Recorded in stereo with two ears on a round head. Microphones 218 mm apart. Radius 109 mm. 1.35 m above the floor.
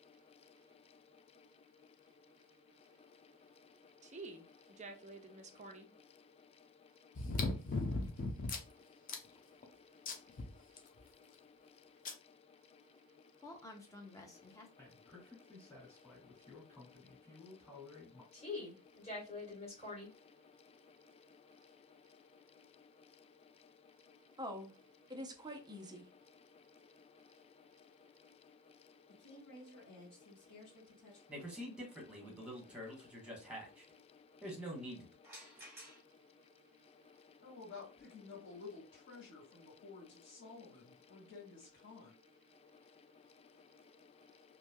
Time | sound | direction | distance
4.0 | a woman speaking | 30° right (ahead or behind) | 0.5 m
7.2 | chewing | 35° left (ahead or behind) | 0.5 m
13.4 | a woman speaking | 15° left (ahead or behind) | 0.5 m
14.8 | a man speaking | 5° left (ahead or behind) | 1.7 m
18.3 | a woman speaking | 25° left (ahead or behind) | 1.6 m
24.4 | a woman speaking | 15° right (ahead or behind) | 0.5 m
29.1 | a woman speaking | 85° left | 1.2 m
31.3 | a man speaking | 5° right (ahead or behind) | 1.1 m
35.2 | a rattle | 10° right (ahead or behind) | 1.0 m
37.4 | a woman speaking | 50° left (ahead or behind) | 1.9 m